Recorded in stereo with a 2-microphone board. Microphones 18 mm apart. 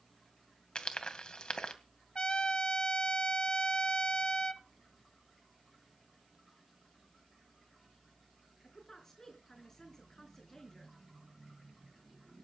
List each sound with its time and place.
0.8 s frying: 55° left (ahead or behind), 2 m
2.1 s a trumpet: 55° left (ahead or behind), 1.3 m
8.6 s a woman speaking: 20° left (ahead or behind), 4 m